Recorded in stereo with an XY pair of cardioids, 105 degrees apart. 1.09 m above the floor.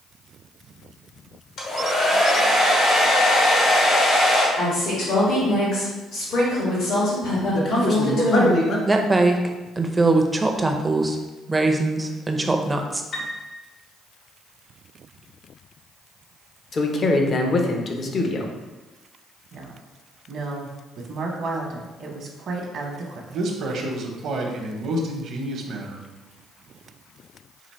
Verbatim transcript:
And six well-beat eggs, sprinkle with salt and pepper. The congressman will never leave them. Let bake and fill with chopped apples, raisins and chopped nuts. So he carried them with him to the studio. No, no, with Mark Wilder, it was quite out of the question. This pressure was applied in a most ingenious manner.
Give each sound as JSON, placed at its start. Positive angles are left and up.
{"t": 1.6, "sound": "a hair dryer", "azimuth_deg": 65, "distance_m": 1.6}
{"t": 4.6, "sound": "a woman speaking", "azimuth_deg": 70, "distance_m": 2.0}
{"t": 7.5, "sound": "a man speaking", "azimuth_deg": 50, "distance_m": 1.8}
{"t": 8.9, "sound": "a woman speaking", "azimuth_deg": -15, "distance_m": 0.6}
{"t": 13.1, "sound": "a piano", "azimuth_deg": 65, "distance_m": 1.1}
{"t": 16.7, "sound": "a man speaking", "azimuth_deg": 45, "distance_m": 0.8}
{"t": 19.5, "sound": "a woman speaking", "azimuth_deg": -60, "distance_m": 0.9}
{"t": 23.3, "sound": "a man speaking", "azimuth_deg": -65, "distance_m": 0.9}